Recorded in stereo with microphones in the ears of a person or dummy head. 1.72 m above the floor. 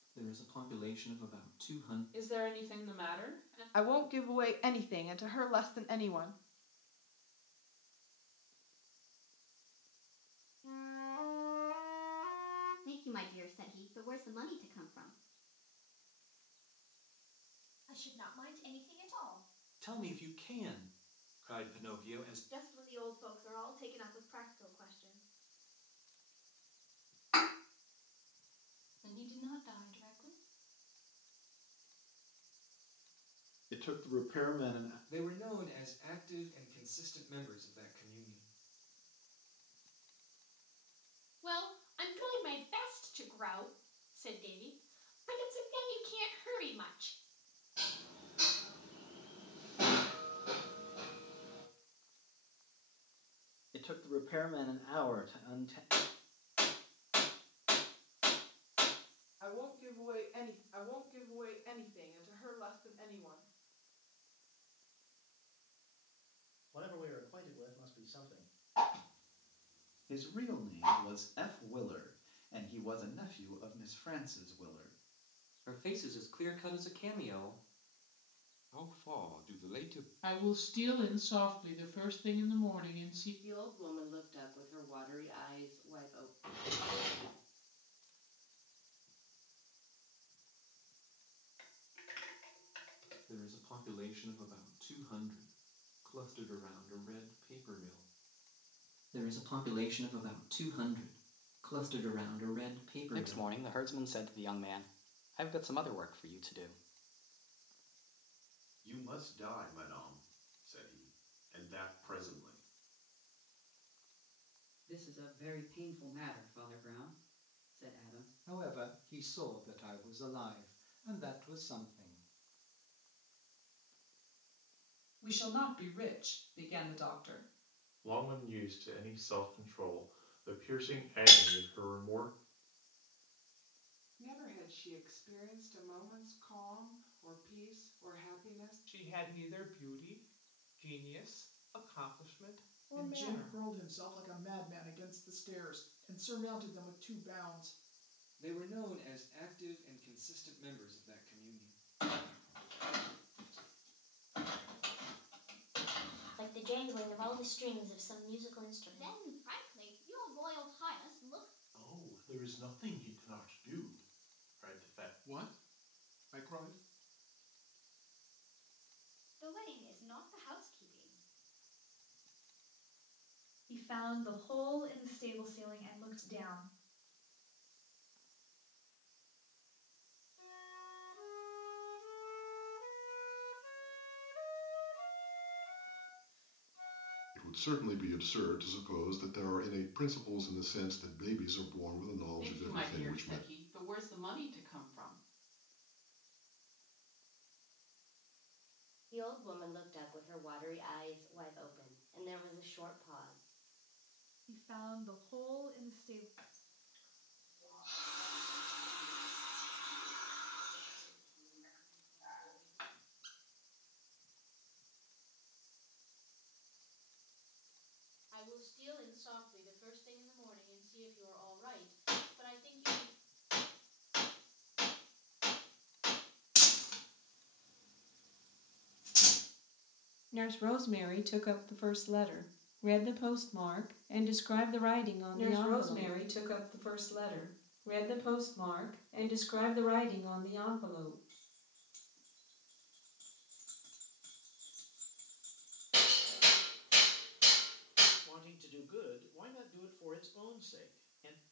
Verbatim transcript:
There is a population of about two hundred. Is there anything the matter? I won't give away anything, and to her less than anyone. Thank you, my dear, said he, but where's the money to come from? I should not mind anything at all. Tell me if you can, cried Pinocchio as just when the old folks are all taken up with practical questions. Then he did not die directly? It took the repairmen and... They were known as active and consistent members of that communion. Well, I'm doing my best to grow, said Davy, but it's a thing you can't hurry much. It took the repairman an hour to untangle. I won't give away any. I won't give away anything, and to her less than anyone. Whatever we are acquainted with must be something. His real name was F. Willard, and he was a nephew of Miss Frances Willard. Her face is as clear-cut as a cameo. How far do the later... I will steal in softly the first thing in the morning and see... The old woman looked up with her watery eyes wide open. There is a population of about two hundred, clustered around a red paper mill. There is a population of about two hundred, clustered around a red paper mill. Next morning, the herdsman said to the young man, I've got some other work for you to do. You must die, madame, said he, and that presently. This is a very painful matter, Father Brown, said Adam. However, he saw that I was alive, and that was something. We shall not be rich, began the doctor. Long unused to any self-control, the piercing agony of her remorse. Never had she experienced a moment's calm, or peace, or happiness. She had neither beauty, genius, accomplishment, or and Jim hurled himself like a madman against the stairs, and surmounted them with two bounds. They were known as active and consistent members of that communion. Like the jangling of all the strings of some musical instrument. Then, frankly, your Royal Highness, look... Oh, there is nothing he cannot do, cried the fat... What? I cried. The wedding is not the housekeeping. He found the hole in the stable ceiling and looked down. It would certainly be absurd to suppose that there are innate principles in the sense that babies are born with a knowledge Thank of you, everything my dear, which said he, but where's the money to come from? The old woman looked up with her watery eyes wide open, and there was a short pause. He found the hole in the stable. I will steal in softly the first thing in the morning and see if you are all right, but I think you need... Nurse Rosemary took up the first letter, read the postmark, and described the writing on Nurse the envelope. Nurse Rosemary took up the first letter, read the postmark, and described the writing on the envelope. Wanting to do good, why not do it for its own sake? And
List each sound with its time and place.
0.1 s a man speaking: 25° left (ahead or behind), 2 m
2.1 s a woman speaking: 5° left (ahead or behind), 2.5 m
3.7 s a woman speaking: 55° left (ahead or behind), 0.5 m
10.6 s a flute: 65° left (ahead or behind), 0.5 m
12.8 s a woman speaking: 55° left (ahead or behind), 0.6 m
17.9 s a woman speaking: 25° left (ahead or behind), 1.9 m
19.8 s a man speaking: 5° right (ahead or behind), 1.1 m
22.5 s a woman speaking: 10° left (ahead or behind), 2 m
27.3 s a thud: centre (ahead or behind), 2.5 m
29.0 s a woman speaking: 25° left (ahead or behind), 1.5 m
33.7 s a man speaking: 55° left (ahead or behind), 0.6 m
35.1 s a man speaking: 20° left (ahead or behind), 1.6 m
41.4 s a woman speaking: 5° left (ahead or behind), 1.6 m
47.8 s dishes clattering: 15° right (ahead or behind), 1.6 m
53.7 s a man speaking: 25° left (ahead or behind), 0.8 m
55.9 s a gunshot: 5° left (ahead or behind), 0.9 m
59.4 s a woman speaking: 5° right (ahead or behind), 3 m
60.7 s a woman speaking: 10° right (ahead or behind), 3.5 m
66.7 s a man speaking: 25° left (ahead or behind), 1.6 m
68.8 s a whoosh: 5° left (ahead or behind), 3.5 m
70.1 s a man speaking: 30° left (ahead or behind), 1.1 m
75.7 s a man speaking: 45° left (ahead or behind), 1.0 m
78.7 s a man speaking: 40° left (ahead or behind), 0.7 m
80.2 s a woman speaking: 40° left (ahead or behind), 0.7 m
83.4 s a woman speaking: 5° right (ahead or behind), 3 m
86.4 s a drawer: 10° left (ahead or behind), 3 m
91.6 s typing on a keyboard: 35° left (ahead or behind), 1.2 m
93.3 s a man speaking: 10° right (ahead or behind), 0.9 m
99.1 s a man speaking: 25° right (ahead or behind), 1.7 m
103.1 s a man speaking: 30° left (ahead or behind), 0.5 m
108.8 s a man speaking: 10° right (ahead or behind), 3 m
114.9 s a man speaking: 10° right (ahead or behind), 3 m
118.5 s a man speaking: 20° right (ahead or behind), 1.6 m
125.2 s a woman speaking: 70° left (ahead or behind), 1.1 m
128.0 s a man speaking: 10° right (ahead or behind), 3 m
131.3 s breaking glass: 50° left (ahead or behind), 1.1 m
134.2 s a woman speaking: 10° right (ahead or behind), 3.5 m
138.9 s a woman speaking: 60° left (ahead or behind), 1.1 m
142.9 s a woman speaking: 25° right (ahead or behind), 1.7 m
148.4 s a man speaking: 20° right (ahead or behind), 2.5 m
152.0 s a clunk: 25° left (ahead or behind), 1.8 m
156.4 s a woman speaking: 25° left (ahead or behind), 1.6 m
158.9 s a woman speaking: 20° right (ahead or behind), 2 m
161.7 s a man speaking: 10° right (ahead or behind), 1.0 m
165.2 s a man speaking: 20° right (ahead or behind), 1.8 m
169.4 s a woman speaking: 5° right (ahead or behind), 2 m
173.7 s a woman speaking: 20° left (ahead or behind), 1.9 m
180.4 s a flute: 70° left (ahead or behind), 1.0 m
187.3 s a man speaking: 55° left (ahead or behind), 1.1 m
192.4 s a woman speaking: 5° right (ahead or behind), 2.5 m
199.1 s a woman speaking: 5° left (ahead or behind), 2.5 m
204.5 s a woman speaking: 55° right (ahead or behind), 0.5 m
206.4 s a running tap: 15° left (ahead or behind), 2.5 m
213.2 s a squeak: 35° right (ahead or behind), 0.8 m
218.3 s a woman speaking: 5° right (ahead or behind), 3.5 m
222.1 s a gunshot: 50° left (ahead or behind), 1.2 m
226.6 s crumpling: 45° left (ahead or behind), 1.0 m
230.3 s a woman speaking: 45° left (ahead or behind), 0.7 m
235.3 s a woman speaking: 35° left (ahead or behind), 1.4 m
241.3 s keys jangling: 15° left (ahead or behind), 1.4 m
245.9 s hammering: 20° right (ahead or behind), 2 m
248.2 s a man speaking: 25° left (ahead or behind), 0.8 m